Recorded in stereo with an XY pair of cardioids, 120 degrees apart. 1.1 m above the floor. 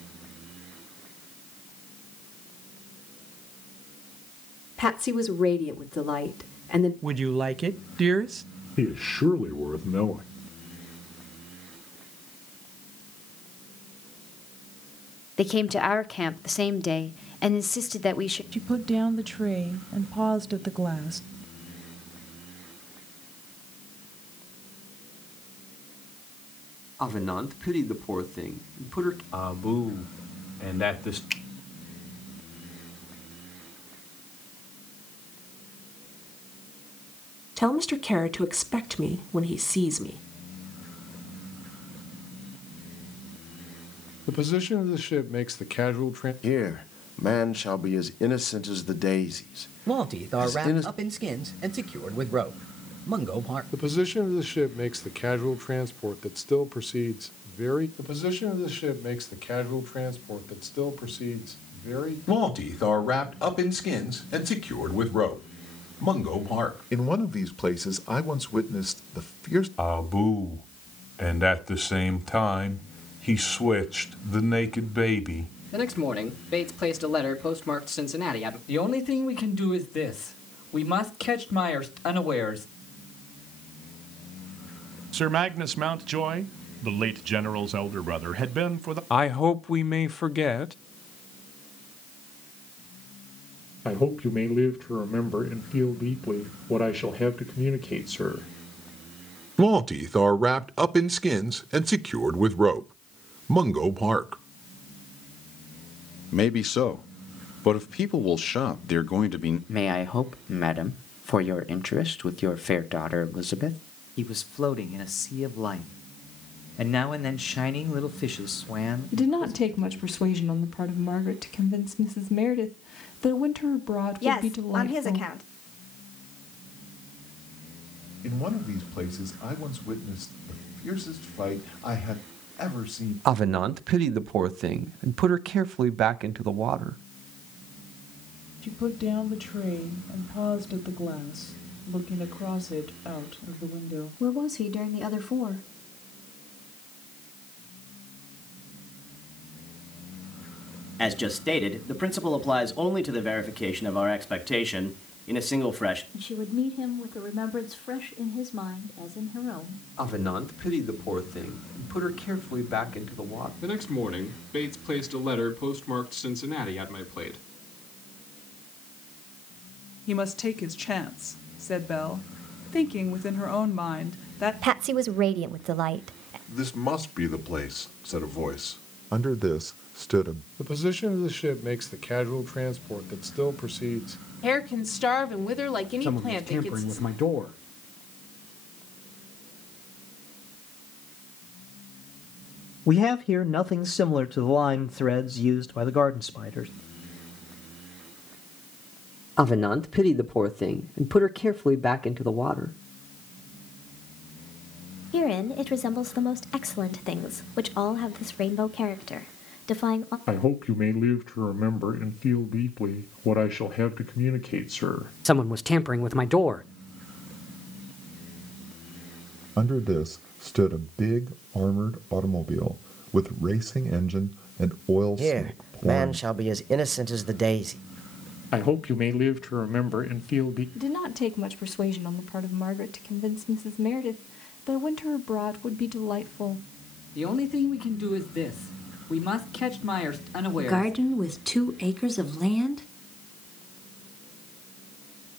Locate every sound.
4.8 s a woman speaking: 55° left, 1.4 m
7.0 s a woman speaking: 35° right, 0.7 m
8.8 s a man speaking: 20° left, 0.8 m
15.4 s a woman speaking: 30° left, 0.7 m
18.5 s a woman speaking: 20° right, 0.7 m
27.0 s a man speaking: 10° left, 1.4 m
29.3 s a man speaking: 65° left, 1.8 m
31.3 s a finger snap: 10° left, 0.8 m
37.6 s a woman speaking: 5° left, 1.4 m
44.3 s a man speaking: 65° left, 0.8 m
46.4 s a man speaking: 50° left, 0.9 m
49.9 s a man speaking: 40° right, 0.6 m
53.7 s a man speaking: 10° left, 0.7 m
58.0 s a man speaking: 70° left, 1.8 m
62.3 s a man speaking: 70° left, 1.8 m
66.9 s a man speaking: 15° left, 0.9 m
69.8 s a man speaking: 15° left, 1.4 m
75.7 s a man speaking: 55° left, 1.3 m
78.7 s a man speaking: 65° left, 1.9 m
85.1 s a man speaking: 55° right, 0.6 m
89.1 s a man speaking: 40° left, 0.6 m
93.8 s a man speaking: 15° left, 1.1 m
99.6 s a man speaking: 20° right, 0.5 m
106.3 s a man speaking: 55° left, 0.6 m
109.7 s a man speaking: 45° left, 0.8 m
114.2 s a man speaking: 45° left, 0.9 m
119.1 s a woman speaking: 50° left, 1.1 m
124.2 s a woman speaking: 65° left, 1.1 m
128.2 s a man speaking: 60° left, 1.8 m
133.2 s a man speaking: 70° right, 0.6 m
138.6 s a woman speaking: 55° left, 1.7 m
144.2 s a woman speaking: 45° left, 1.2 m
151.0 s a man speaking: 5° left, 1.4 m
156.1 s a woman speaking: 65° left, 1.9 m
160.0 s a man speaking: 65° left, 1.9 m
163.6 s a man speaking: 65° left, 2 m
170.1 s a woman speaking: 40° left, 0.9 m
174.6 s a woman speaking: 70° right, 0.5 m
176.5 s a man speaking: 55° left, 1.3 m
179.1 s a man speaking: 20° right, 0.5 m
180.6 s a man speaking: 5° left, 0.8 m
184.4 s a woman speaking: 40° left, 1.2 m
186.0 s a man speaking: 70° left, 0.9 m
192.9 s a man speaking: 45° left, 0.5 m
199.4 s a man speaking: 15° left, 0.6 m
205.1 s a woman speaking: 55° left, 0.9 m
210.3 s a man speaking: 60° left, 0.9 m
215.2 s a man speaking: 10° left, 0.6 m
219.6 s a man speaking: 25° right, 0.6 m
225.2 s a man speaking: 30° right, 0.6 m
228.5 s a man speaking: 40° left, 1.0 m
230.8 s a woman speaking: 55° left, 1.1 m
237.2 s a man speaking: 60° left, 1.9 m
240.6 s a woman speaking: 5° left, 1.4 m